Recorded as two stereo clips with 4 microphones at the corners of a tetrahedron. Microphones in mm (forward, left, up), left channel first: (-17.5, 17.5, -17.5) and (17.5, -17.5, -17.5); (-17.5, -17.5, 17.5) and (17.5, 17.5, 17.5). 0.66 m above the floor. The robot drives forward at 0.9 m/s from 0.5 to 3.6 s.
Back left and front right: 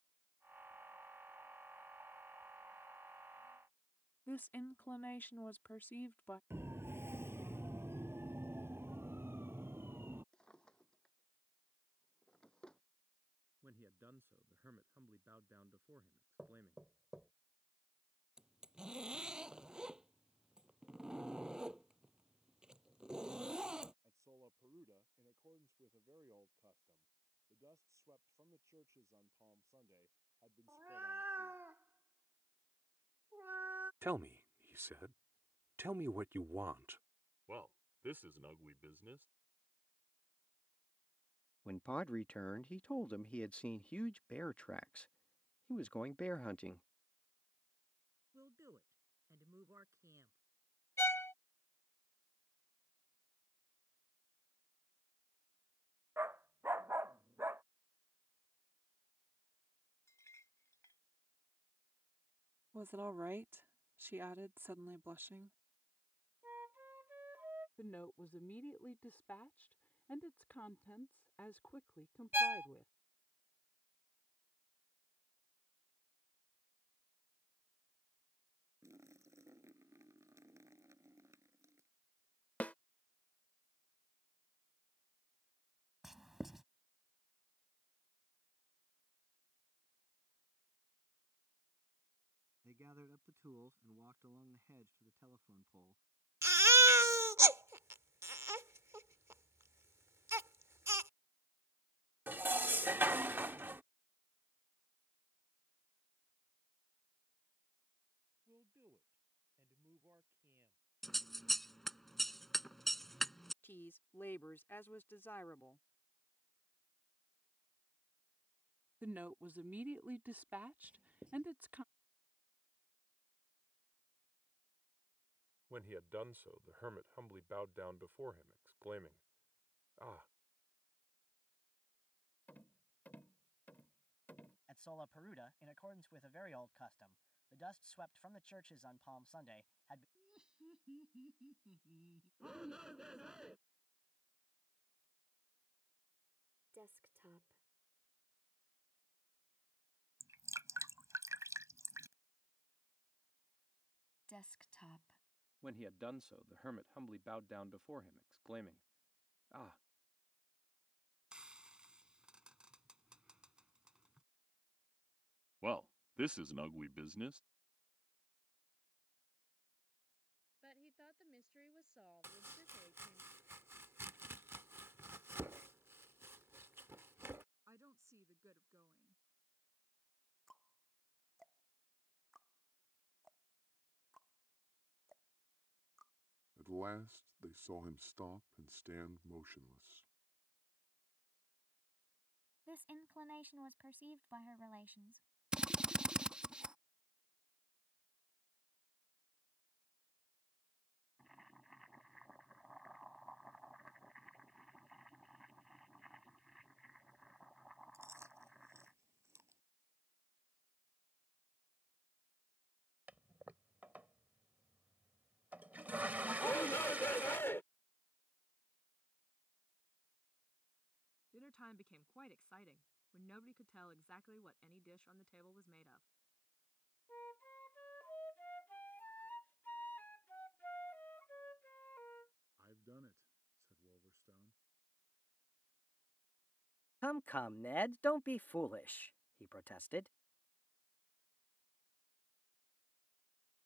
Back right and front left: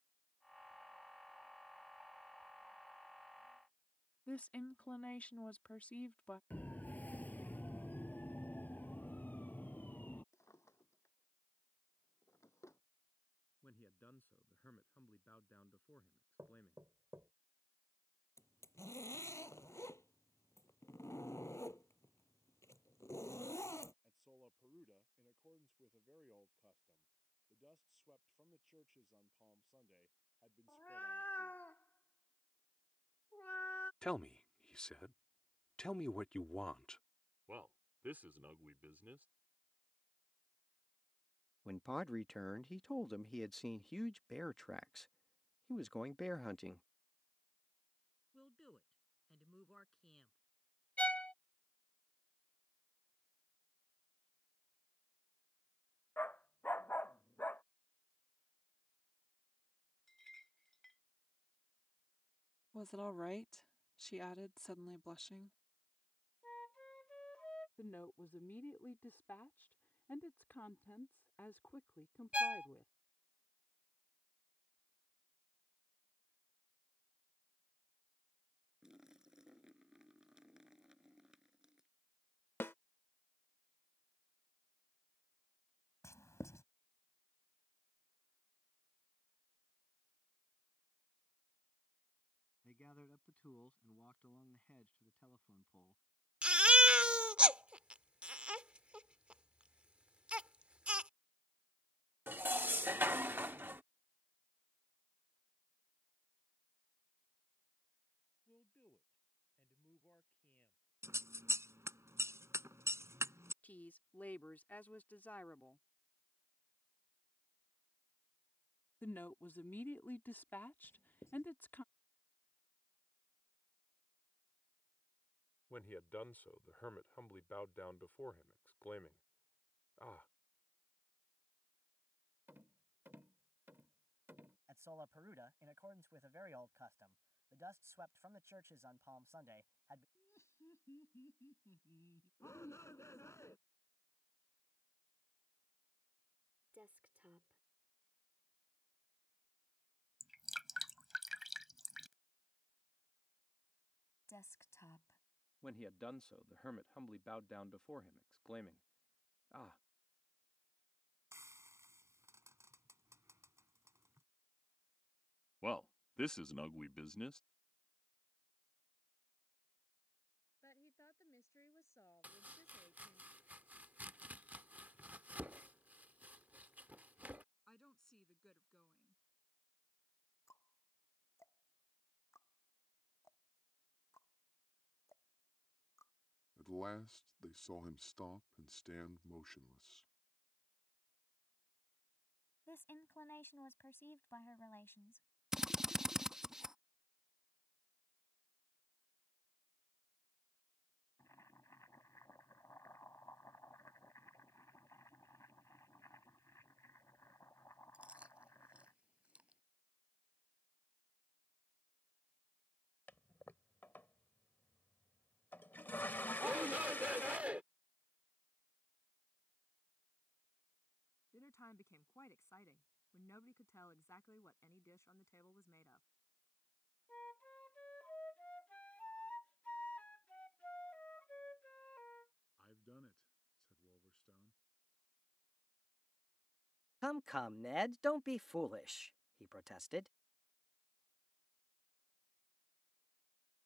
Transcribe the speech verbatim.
This inclination was perceived by When he had done so, the hermit humbly bowed down before him, exclaiming, At Sola Peruta, in accordance with a very old custom, the dust swept from the churches on Palm Sunday had been spread on the field. Tell me, he said, tell me what you want. Well, this is an ugly business. When Pod returned, he told him he had seen huge bear tracks. He was going bear hunting. We'll do it, and to move our camp. Was it all right? She added, suddenly blushing. The note was immediately dispatched, and its contents as quickly complied with. They gathered up the tools and walked along the hedge to the telephone pole. We'll do it, and to move our camp. Tease labors as was desirable. The note was immediately dispatched, and its con- When he had done so, the hermit humbly bowed down before him, exclaiming, Ah! At Sola Peruta, in accordance with a very old custom, the dust swept from the churches on Palm Sunday had been... Desktop. Desktop. When he had done so, the hermit humbly bowed down before him, exclaiming, Ah! Well, this is an ugly business. But he thought the mystery was solved with him. I don't see the good of going. At last they saw him stop and stand motionless. This inclination was perceived by her relations. Dinner time became quite exciting, when nobody could tell exactly what any dish on the table was made of. I've done it, said Wolverstone. Come, come, Ned, don't be foolish, he protested.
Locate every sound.
4.3 s a woman speaking: 170° left
6.5 s a siren: 80° right; by 10.2 s 85° right
10.3 s a drawer: 150° right
13.6 s a man speaking: 85° right
16.4 s knocking: 30° left
18.4 s a zipper: 120° right
24.0 s a man speaking: 45° right
30.7 s a cat meowing: 85° right
34.0 s a man speaking: 65° right
37.5 s a man speaking: 5° right
41.6 s a man speaking: 150° left
48.3 s a man speaking: 55° right
51.0 s a violin: 160° left
56.2 s a dog barking: 85° right
60.1 s a clink: 140° left
62.7 s a woman speaking: 55° right
66.4 s a flute: 70° right
67.8 s a woman speaking: straight behind
72.3 s a violin: 15° right
78.8 s a splash: 35° right
82.6 s a snare drum: 170° right
86.0 s writing: 130° right
92.6 s a man speaking: 75° right
96.4 s a baby crying: 20° right
102.3 s dishes clattering: straight ahead
108.5 s a man speaking: 80° right
111.0 s scissors: 50° left
113.6 s a woman speaking: 175° left
119.0 s a woman speaking: 95° right
120.8 s writing: 115° right
125.7 s a man speaking: 85° right
132.5 s a rattle: 85° left
134.7 s a man speaking: 65° left
140.2 s laughter: 120° right
142.4 s a shout: 120° right
146.7 s a woman speaking: 10° right
150.2 s dripping: 40° right
154.3 s a woman speaking: 155° right
155.6 s a man speaking: 95° right
161.3 s frying: 25° left
165.6 s a man speaking: 80° right
170.6 s a woman speaking: 120° right
172.2 s chopping: 10° right
177.7 s a woman speaking: 55° right
180.5 s ticking: 140° right
186.6 s a man speaking: 55° right
192.7 s a woman speaking: 95° right
195.5 s a drill: 20° right
201.2 s boiling: 135° right
207.9 s chewing: 20° right
213.1 s a toilet flushing: 95° right
216.4 s a shout: 100° left
221.3 s a woman speaking: 155° right
227.1 s a flute: 170° left
232.6 s a man speaking: 60° right
237.0 s a man speaking: 125° left